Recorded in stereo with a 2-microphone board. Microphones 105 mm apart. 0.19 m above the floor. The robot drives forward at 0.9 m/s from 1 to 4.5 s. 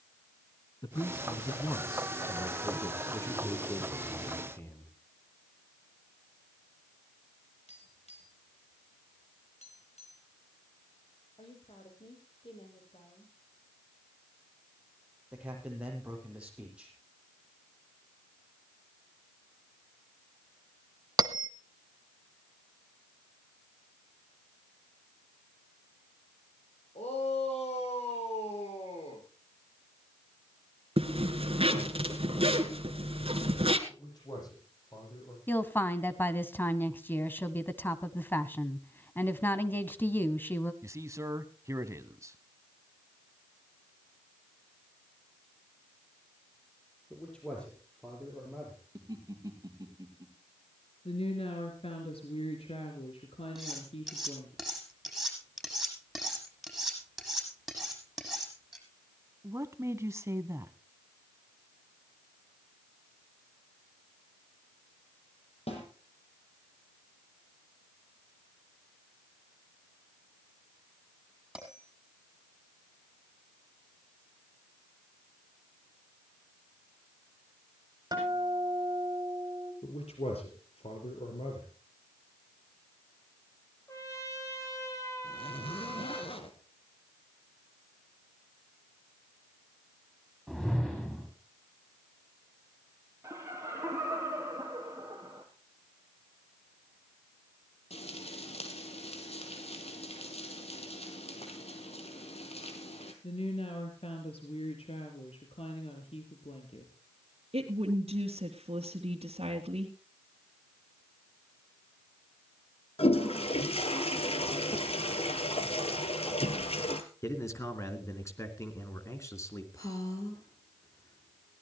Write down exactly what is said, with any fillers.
The prince comes at once, and enters with every good thing in his hand. Are you proud of me? demanded Gawain. The captain then broke into speech. Oh! Which was it, father or... You'll find that by this time next year she'll be the top of the fashion, and if not engaged to you, she will... You see, sir, here it is. But which was it, father or mother? The noon hour found us weary travelers reclining on a heap of blankets. What made you say that? Which was it, father or mother? The noon hour found us weary travelers reclining on a heap of blankets. It wouldn't do, said Felicity decidedly. Kit and his comrade had been expecting and were anxiously... Paul?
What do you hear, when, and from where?
0.8 s a man speaking: 45° left (ahead or behind), 1.9 m; by 4.9 s 20° left (ahead or behind), 4 m
7.7 s tapping: 85° left, 5.5 m
11.4 s a woman speaking: 55° left (ahead or behind), 6.5 m
15.3 s a man speaking: 10° right (ahead or behind), 6.5 m
21.2 s a bell: 35° right (ahead or behind), 0.8 m
26.9 s a shout: 80° left, 8 m
31.0 s a zipper: 60° right (ahead or behind), 2 m
33.9 s a man speaking: 40° left (ahead or behind), 9 m
35.5 s a woman speaking: 20° left (ahead or behind), 1.1 m
40.8 s a man speaking: 25° right (ahead or behind), 1.1 m
47.1 s a man speaking: 10° left (ahead or behind), 5 m
49.0 s laughter: 30° right (ahead or behind), 5 m
51.0 s a woman speaking: 65° left (ahead or behind), 3.5 m
53.5 s cutlery clinking: centre (ahead or behind), 6 m
59.4 s a woman speaking: 25° right (ahead or behind), 1.2 m
65.7 s a snare drum: 70° left (ahead or behind), 7 m
71.5 s a bell: 5° right (ahead or behind), 5 m
78.1 s a guitar: 35° right (ahead or behind), 8.5 m
79.8 s a man speaking: 70° left (ahead or behind), 4.5 m
83.9 s a trumpet: 30° left (ahead or behind), 5 m
85.2 s a zipper: 60° left (ahead or behind), 2 m
90.5 s a whoosh: centre (ahead or behind), 6.5 m
93.2 s laughter: 25° right (ahead or behind), 4.5 m
97.9 s frying: 75° left (ahead or behind), 3 m
103.2 s a woman speaking: 65° left (ahead or behind), 3.5 m
107.5 s a woman speaking: 65° right (ahead or behind), 2.5 m
113.0 s a toilet flushing: 65° left (ahead or behind), 2.0 m
117.2 s a man speaking: 30° left (ahead or behind), 2.5 m
119.7 s a woman speaking: 35° left (ahead or behind), 4 m